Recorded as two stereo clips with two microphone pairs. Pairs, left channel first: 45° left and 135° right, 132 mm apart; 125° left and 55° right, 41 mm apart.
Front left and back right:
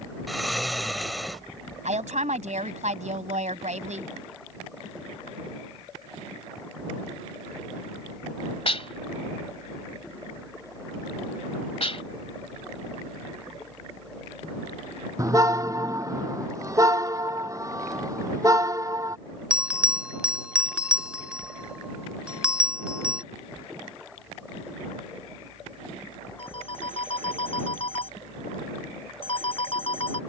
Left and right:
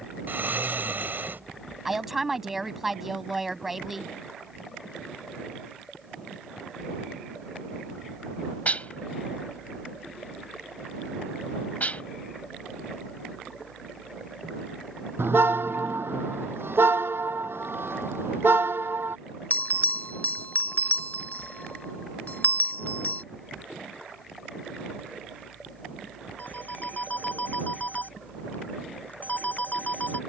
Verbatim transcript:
"I'll try, my dear," replied the old lawyer gravely.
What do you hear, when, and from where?
0.3 s snoring: 45° right
1.9 s a woman speaking: 140° right
8.7 s dishes clattering: 80° left
15.2 s a car horn: 70° right
19.5 s a bell: 145° left
26.4 s a phone ringing: 85° left